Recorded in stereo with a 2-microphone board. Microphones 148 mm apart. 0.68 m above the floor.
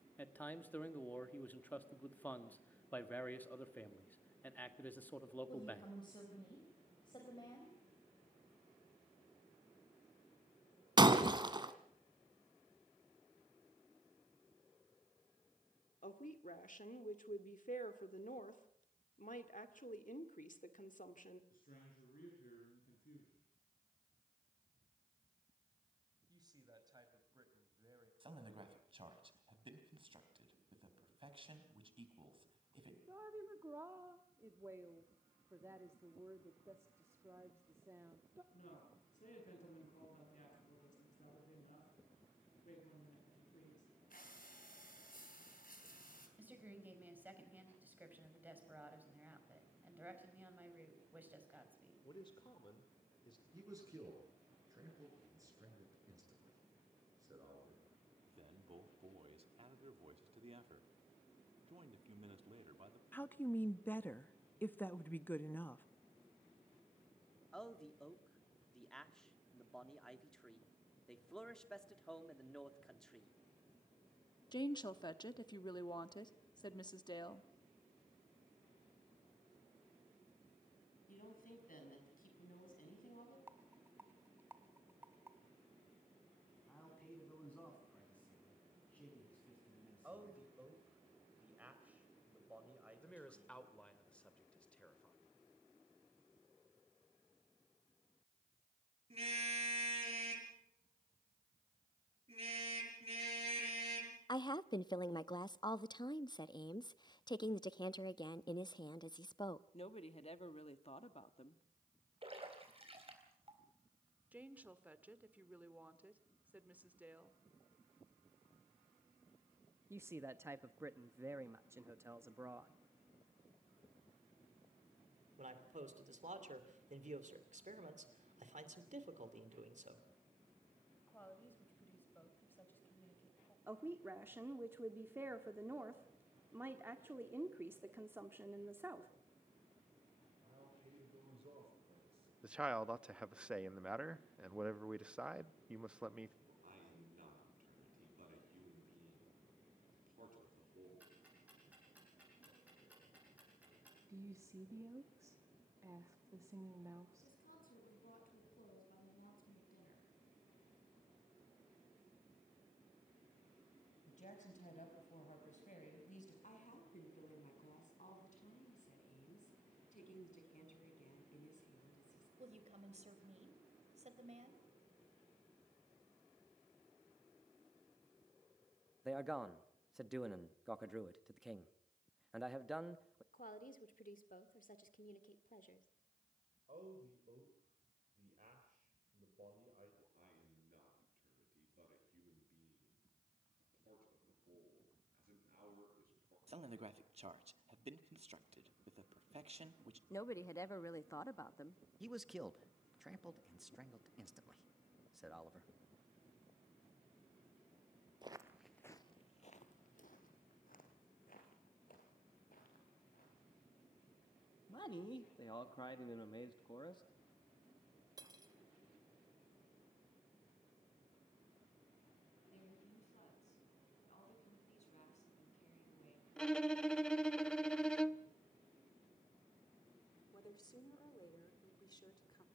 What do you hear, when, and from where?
0.2 s a man speaking: 10° left (ahead or behind), 1.5 m
5.5 s a woman speaking: 35° left (ahead or behind), 4.5 m
11.0 s breaking glass: 30° right (ahead or behind), 1.3 m
16.0 s a woman speaking: 65° left (ahead or behind), 1.9 m
21.5 s a man speaking: 75° left (ahead or behind), 8.5 m
26.3 s a man speaking: 30° right (ahead or behind), 4.5 m
28.2 s a man speaking: 40° right (ahead or behind), 4 m
33.1 s a woman speaking: 20° right (ahead or behind), 1.2 m
38.5 s a woman speaking: 60° left (ahead or behind), 9.5 m
44.1 s breathing: 80° left, 3.5 m
46.4 s a woman speaking: 10° right (ahead or behind), 4.5 m
52.0 s a man speaking: 35° left (ahead or behind), 2 m
53.5 s a man speaking: 25° right (ahead or behind), 9.5 m
58.3 s a man speaking: 45° right (ahead or behind), 1.8 m
63.1 s a woman speaking: 10° left (ahead or behind), 0.7 m
67.5 s a man speaking: 5° left (ahead or behind), 1.7 m
74.5 s a woman speaking: 30° left (ahead or behind), 1.1 m
81.1 s a woman speaking: 70° left (ahead or behind), 6 m
83.5 s a rattle: 15° right (ahead or behind), 1.7 m
86.7 s a man speaking: 10° left (ahead or behind), 5 m
90.0 s a man speaking: 10° right (ahead or behind), 4 m
93.0 s a man speaking: 10° left (ahead or behind), 2.5 m
99.1 s a car horn: 45° right (ahead or behind), 8 m
104.3 s a woman speaking: 30° left (ahead or behind), 0.6 m
109.7 s a woman speaking: 45° left (ahead or behind), 1.1 m
112.2 s a splash: 40° right (ahead or behind), 3.5 m
114.3 s a woman speaking: 10° right (ahead or behind), 1.5 m
119.9 s a man speaking: 20° right (ahead or behind), 0.6 m
125.4 s a man speaking: 60° right (ahead or behind), 3 m
131.1 s a woman speaking: 15° left (ahead or behind), 3.5 m
133.7 s a woman speaking: 15° right (ahead or behind), 1.3 m
140.4 s a man speaking: 45° right (ahead or behind), 9 m
142.4 s a man speaking: 10° right (ahead or behind), 0.5 m
146.5 s a man speaking: 70° right (ahead or behind), 8 m
151.0 s ticking: 10° right (ahead or behind), 9.5 m
154.1 s a woman speaking: 20° right (ahead or behind), 1.3 m
157.2 s a woman speaking: 80° left, 6 m
164.1 s a woman speaking: 60° left (ahead or behind), 4.5 m
166.4 s a woman speaking: 60° left (ahead or behind), 5.5 m
172.4 s a woman speaking: 50° right (ahead or behind), 3.5 m
179.1 s a man speaking: 5° right (ahead or behind), 1.0 m
183.3 s a woman speaking: 70° left (ahead or behind), 1.8 m
186.7 s a man speaking: 65° right (ahead or behind), 3.5 m
190.0 s a man speaking: 85° right, 8 m
196.5 s a man speaking: 45° right (ahead or behind), 1.4 m
200.1 s a woman speaking: 20° left (ahead or behind), 0.6 m
202.0 s a man speaking: centre (ahead or behind), 0.8 m
208.2 s footsteps: 30° right (ahead or behind), 0.9 m; by 213.3 s 75° left (ahead or behind), 5 m
214.7 s a man speaking: 30° left (ahead or behind), 1.2 m
218.2 s cutlery clinking: 25° right (ahead or behind), 1.8 m
222.5 s a woman speaking: 55° left (ahead or behind), 6 m
226.4 s a violin: 5° left (ahead or behind), 0.7 m
230.3 s a woman speaking: 30° left (ahead or behind), 2.5 m